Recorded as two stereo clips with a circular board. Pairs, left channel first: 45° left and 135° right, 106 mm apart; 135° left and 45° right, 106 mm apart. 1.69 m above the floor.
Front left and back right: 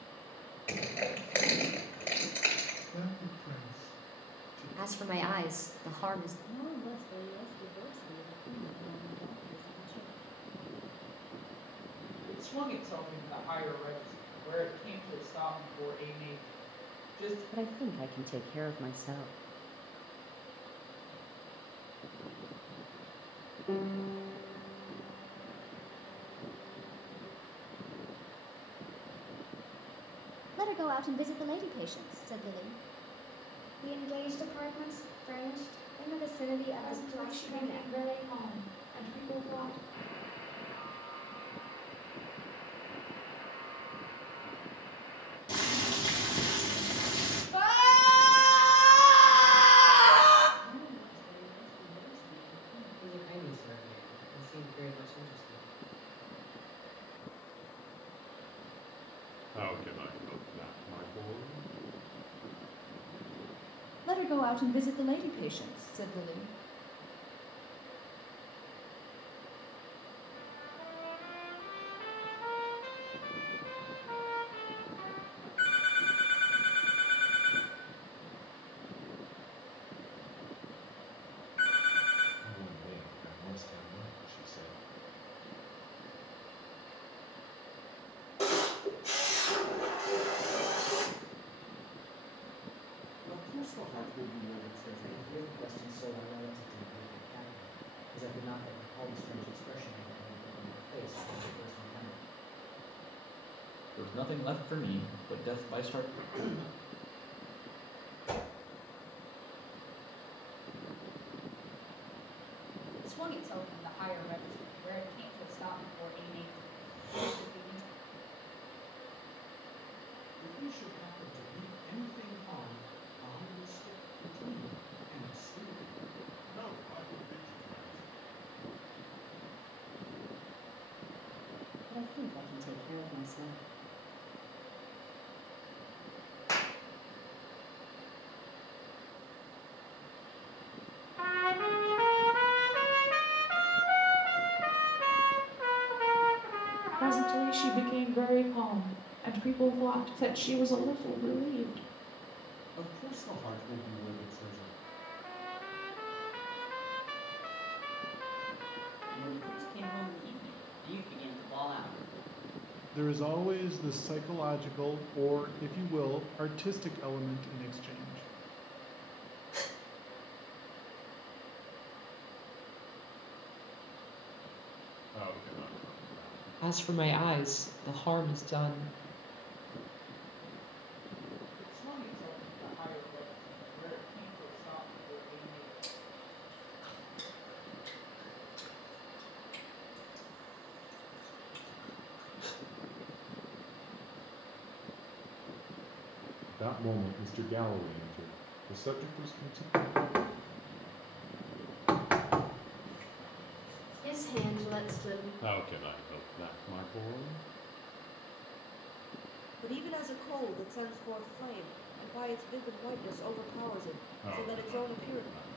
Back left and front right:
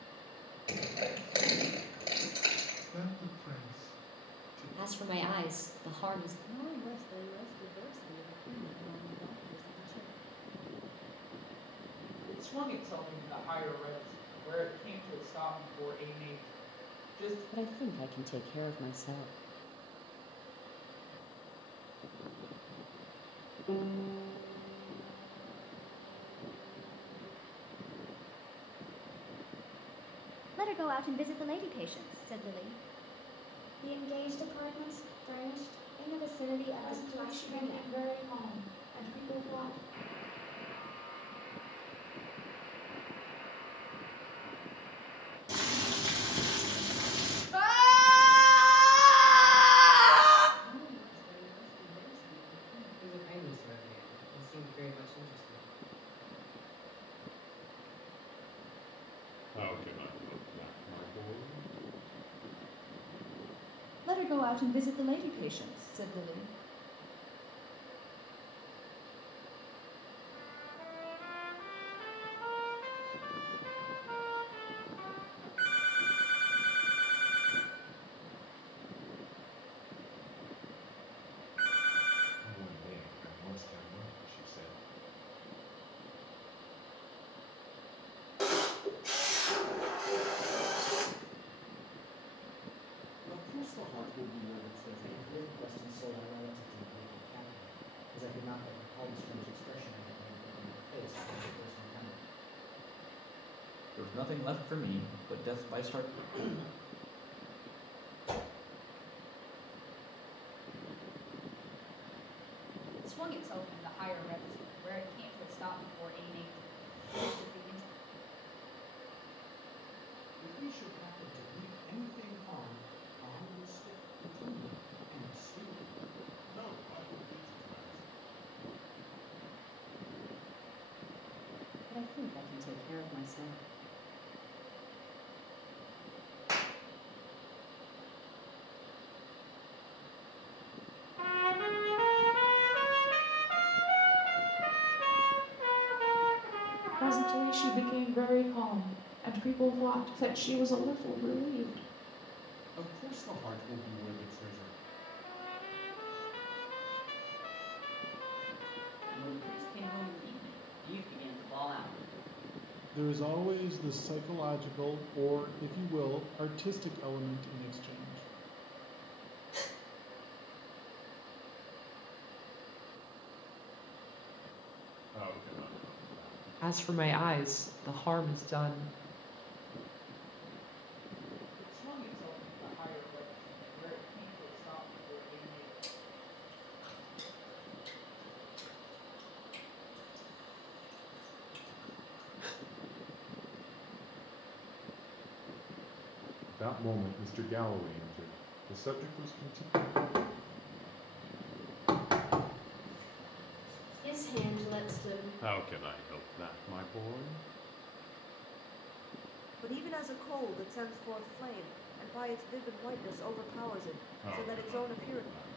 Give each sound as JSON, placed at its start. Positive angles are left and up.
{"t": 0.7, "sound": "crushing", "azimuth_deg": -20, "distance_m": 2.0}
{"t": 2.9, "sound": "a man speaking", "azimuth_deg": 40, "distance_m": 1.7}
{"t": 4.8, "sound": "a woman speaking", "azimuth_deg": -70, "distance_m": 0.9}
{"t": 6.5, "sound": "a woman speaking", "azimuth_deg": 80, "distance_m": 0.7}
{"t": 12.3, "sound": "a woman speaking", "azimuth_deg": 65, "distance_m": 3.0}
{"t": 17.5, "sound": "a woman speaking", "azimuth_deg": 150, "distance_m": 0.5}
{"t": 23.7, "sound": "a piano", "azimuth_deg": 110, "distance_m": 1.4}
{"t": 30.6, "sound": "a woman speaking", "azimuth_deg": -115, "distance_m": 0.5}
{"t": 33.8, "sound": "a woman speaking", "azimuth_deg": 110, "distance_m": 1.9}
{"t": 36.8, "sound": "a woman speaking", "azimuth_deg": 90, "distance_m": 2.5}
{"t": 39.9, "sound": "a buzzer", "azimuth_deg": 70, "distance_m": 1.1}
{"t": 45.5, "sound": "boiling", "azimuth_deg": 5, "distance_m": 1.4}
{"t": 47.5, "sound": "a shout", "azimuth_deg": 50, "distance_m": 1.3}
{"t": 50.6, "sound": "a woman speaking", "azimuth_deg": 75, "distance_m": 4.0}
{"t": 53.0, "sound": "a man speaking", "azimuth_deg": 60, "distance_m": 4.0}
{"t": 59.5, "sound": "a man speaking", "azimuth_deg": 150, "distance_m": 0.9}
{"t": 64.1, "sound": "a woman speaking", "azimuth_deg": 0, "distance_m": 0.8}
{"t": 70.3, "sound": "a trumpet", "azimuth_deg": 50, "distance_m": 3.0}
{"t": 75.6, "sound": "a phone ringing", "azimuth_deg": 55, "distance_m": 4.0}
{"t": 82.4, "sound": "a man speaking", "azimuth_deg": 65, "distance_m": 0.9}
{"t": 88.4, "sound": "a camera shutter", "azimuth_deg": 45, "distance_m": 2.5}
{"t": 93.3, "sound": "a man speaking", "azimuth_deg": 105, "distance_m": 3.0}
{"t": 95.0, "sound": "a man speaking", "azimuth_deg": 95, "distance_m": 1.8}
{"t": 101.1, "sound": "tearing paper", "azimuth_deg": -150, "distance_m": 1.8}
{"t": 104.0, "sound": "a man speaking", "azimuth_deg": 10, "distance_m": 1.2}
{"t": 106.1, "sound": "a cough", "azimuth_deg": -85, "distance_m": 1.0}
{"t": 108.3, "sound": "a whoosh", "azimuth_deg": 105, "distance_m": 3.0}
{"t": 113.0, "sound": "a woman speaking", "azimuth_deg": 45, "distance_m": 1.7}
{"t": 116.8, "sound": "a hiss", "azimuth_deg": 65, "distance_m": 4.0}
{"t": 120.4, "sound": "a woman speaking", "azimuth_deg": 95, "distance_m": 3.5}
{"t": 126.3, "sound": "a man speaking", "azimuth_deg": 115, "distance_m": 1.8}
{"t": 131.9, "sound": "a woman speaking", "azimuth_deg": -130, "distance_m": 0.9}
{"t": 136.5, "sound": "a clap", "azimuth_deg": 0, "distance_m": 0.9}
{"t": 141.2, "sound": "a trumpet", "azimuth_deg": -60, "distance_m": 1.3}
{"t": 147.0, "sound": "a woman speaking", "azimuth_deg": 85, "distance_m": 1.7}
{"t": 152.8, "sound": "a man speaking", "azimuth_deg": 45, "distance_m": 2.0}
{"t": 154.8, "sound": "a trumpet", "azimuth_deg": 145, "distance_m": 0.6}
{"t": 159.1, "sound": "a man speaking", "azimuth_deg": 65, "distance_m": 1.9}
{"t": 162.9, "sound": "a man speaking", "azimuth_deg": -60, "distance_m": 0.7}
{"t": 169.5, "sound": "a gasp", "azimuth_deg": 110, "distance_m": 1.5}
{"t": 175.1, "sound": "a man speaking", "azimuth_deg": 5, "distance_m": 1.6}
{"t": 176.6, "sound": "a woman speaking", "azimuth_deg": 65, "distance_m": 0.7}
{"t": 181.6, "sound": "a woman speaking", "azimuth_deg": 90, "distance_m": 1.0}
{"t": 185.8, "sound": "chewing", "azimuth_deg": 105, "distance_m": 2.5}
{"t": 192.4, "sound": "a gasp", "azimuth_deg": 30, "distance_m": 0.5}
{"t": 196.5, "sound": "a man speaking", "azimuth_deg": -115, "distance_m": 0.6}
{"t": 199.7, "sound": "knocking", "azimuth_deg": -65, "distance_m": 0.6}
{"t": 204.0, "sound": "a woman speaking", "azimuth_deg": 105, "distance_m": 1.8}
{"t": 205.4, "sound": "a man speaking", "azimuth_deg": 50, "distance_m": 0.7}
{"t": 209.6, "sound": "a woman speaking", "azimuth_deg": 70, "distance_m": 0.7}
{"t": 214.2, "sound": "a man speaking", "azimuth_deg": 30, "distance_m": 2.0}